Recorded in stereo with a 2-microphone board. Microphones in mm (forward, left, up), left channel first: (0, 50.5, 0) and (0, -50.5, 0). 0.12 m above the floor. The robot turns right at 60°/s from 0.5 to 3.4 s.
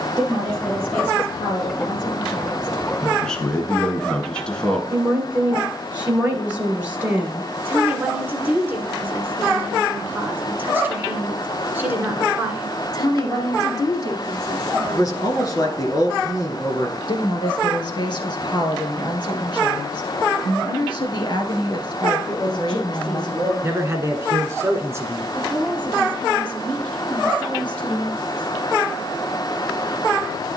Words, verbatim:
对方的 Facebook account She may be getting outage default. She might think, she might misunderstand. Tell me what to do, dear princess. Pause and touched her hand. She did not reply. Tell me what to do, dear princess. It was almost like the old pain over. Didn't notice that his face was pallid in the uncertain shadows, and he understood the agony of spite that was urging them. Never had they appeared so insignificant. The whole of the was weak and close to me.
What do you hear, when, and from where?
0.2 s a woman speaking: 10° right, 4.5 m; by 2.8 s 125° left, 4.5 m
3.0 s a man speaking: centre (ahead or behind), 1.2 m; by 4.8 s 10° left (ahead or behind), 1.2 m
4.9 s a woman speaking: 15° right (ahead or behind), 2 m
7.7 s a woman speaking: 20° right (ahead or behind), 1.6 m
12.9 s a woman speaking: 45° left (ahead or behind), 2 m
14.9 s a man speaking: 40° left (ahead or behind), 1.5 m
17.1 s a woman speaking: 55° left (ahead or behind), 1.7 m
22.3 s a woman speaking: 10° left (ahead or behind), 3.5 m
23.6 s a man speaking: 30° right (ahead or behind), 1.2 m
25.4 s a woman speaking: 15° left (ahead or behind), 3 m